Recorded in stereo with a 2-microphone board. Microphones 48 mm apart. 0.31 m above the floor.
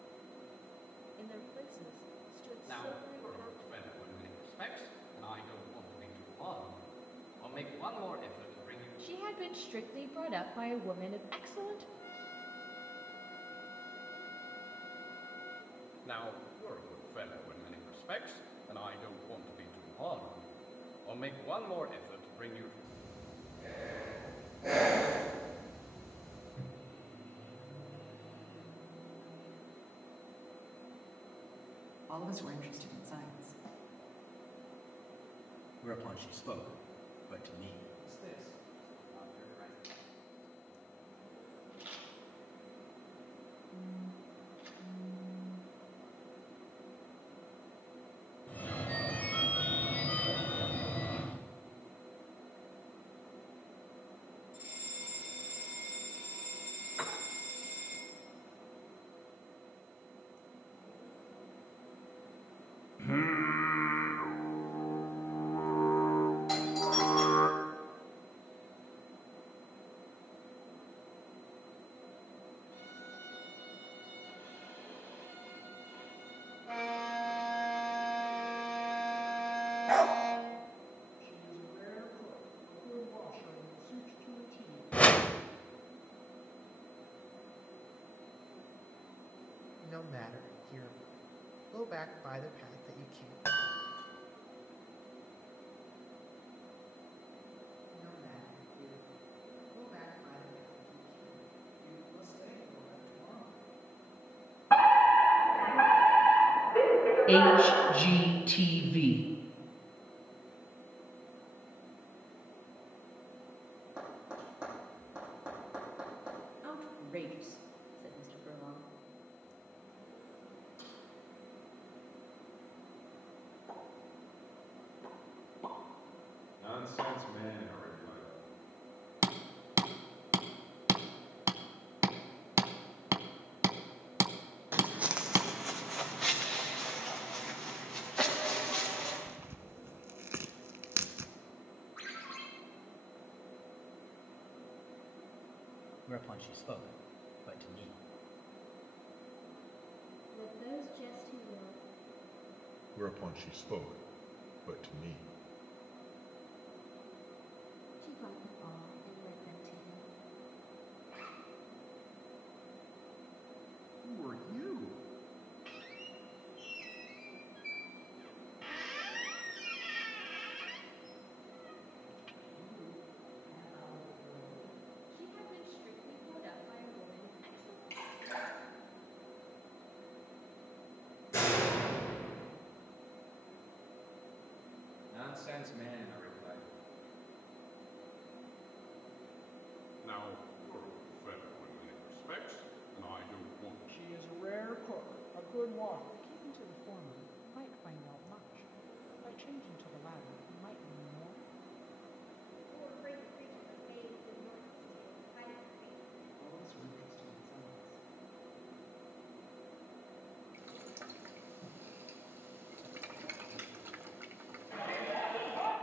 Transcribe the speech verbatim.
In their places stood now, so many we're hurt together in many respects, and I don't want to make you alarmed. I'll make one more effort to bring you... She had been strictly brought up by a woman of excellent... Now, you're a good fellow in many respects, and I don't want to be too hard on you. I'll make one more effort to bring you... All of us were interested in science. Whereupon she spoke, but to me. What's this? No matter, here. Go back by the path that you came. No matter, here. Go back by the path that you came. You must stay for tomorrow. H G T V. Outrageous, said Mister Furlong. Nonsense, man, I replied. Whereupon she spoke, but to me. Let those jest who will. Whereupon she spoke, but to me. She brought them all and led them to him. Who are you? She had been strictly brought up by a woman of excellent... Nonsense, man, I replied. Now, you're a good fellow in many respects, and I don't want... She is a rare cook, a good walker. Keeping to the former, he might find out much, but by changing to the latter, he might learn more. The four crazy creatures of bathed in North City decided to face him. All of us were interested in science.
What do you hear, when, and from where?
1.2 s a woman speaking: 30° right (ahead or behind), 1.1 m
2.7 s a man speaking: 35° left (ahead or behind), 2.5 m
9.0 s a woman speaking: 25° right (ahead or behind), 1.0 m
12.0 s a trumpet: 85° left, 0.7 m
16.1 s a man speaking: 30° left (ahead or behind), 1.4 m
22.8 s breathing: 10° right (ahead or behind), 5.5 m
26.6 s a microwave: 40° left (ahead or behind), 2.5 m
32.1 s a woman speaking: 40° right (ahead or behind), 3 m
33.6 s a snare drum: 85° left, 3 m
35.8 s a man speaking: 55° left (ahead or behind), 2.5 m
38.0 s a man speaking: 10° right (ahead or behind), 8 m
39.8 s a camera shutter: 35° right (ahead or behind), 4 m
43.7 s a phone buzzing: 40° left (ahead or behind), 6 m
48.5 s a phone ringing: 35° left (ahead or behind), 1.0 m
54.5 s a fire alarm: 25° right (ahead or behind), 8.5 m
57.0 s a piano: 10° right (ahead or behind), 2 m
63.0 s singing: 70° left (ahead or behind), 1.1 m
66.5 s a doorbell: centre (ahead or behind), 2.0 m
72.7 s a violin: 50° left (ahead or behind), 8 m
76.7 s a violin: 10° left (ahead or behind), 2 m
79.9 s a dog barking: 10° right (ahead or behind), 1.0 m
81.2 s a woman speaking: 70° left (ahead or behind), 4 m
84.9 s a whoosh: 30° left (ahead or behind), 0.6 m
89.8 s a man speaking: 5° left (ahead or behind), 1.0 m
93.5 s a chime: 55° left (ahead or behind), 2.5 m
97.9 s a man speaking: 20° right (ahead or behind), 4 m
101.8 s a man speaking: 55° left (ahead or behind), 9 m
104.7 s a fire alarm: 55° left (ahead or behind), 5.5 m
107.3 s a woman speaking: 25° left (ahead or behind), 2.5 m
114.0 s tapping: 20° right (ahead or behind), 8.5 m
116.6 s a woman speaking: 30° right (ahead or behind), 4 m
120.8 s a snare drum: 55° left (ahead or behind), 7 m
123.7 s a pop: 20° left (ahead or behind), 3.5 m
126.6 s a man speaking: 65° left (ahead or behind), 6.5 m
129.2 s hammering: 75° right (ahead or behind), 0.6 m
134.7 s footsteps: 50° right (ahead or behind), 0.9 m; by 139.2 s 15° left (ahead or behind), 5.5 m
139.3 s tearing paper: 60° right (ahead or behind), 0.6 m
142.0 s a ringtone: 45° left (ahead or behind), 4 m
146.1 s a man speaking: 35° left (ahead or behind), 1.2 m
150.3 s a woman speaking: 70° left (ahead or behind), 3.5 m
153.0 s a man speaking: 20° right (ahead or behind), 0.9 m
158.0 s a woman speaking: 60° left (ahead or behind), 2.5 m
161.1 s a zipper: 30° right (ahead or behind), 5 m
164.0 s a man speaking: centre (ahead or behind), 2.5 m
165.7 s a squeak: centre (ahead or behind), 1.8 m
172.4 s a man speaking: 70° left (ahead or behind), 8 m
175.1 s a woman speaking: 35° right (ahead or behind), 4.5 m
177.9 s dripping: 60° left (ahead or behind), 6 m
181.3 s a door slam: 75° left (ahead or behind), 3.5 m
185.1 s a man speaking: 15° right (ahead or behind), 5 m
190.0 s a man speaking: 65° left (ahead or behind), 3 m
193.9 s a woman speaking: 45° left (ahead or behind), 1.5 m
196.1 s a woman speaking: 30° left (ahead or behind), 1.1 m
202.6 s a woman speaking: 65° left (ahead or behind), 6 m
206.4 s a woman speaking: 75° left (ahead or behind), 3 m
210.5 s boiling: 50° right (ahead or behind), 0.7 m
214.7 s a shout: 50° left (ahead or behind), 5 m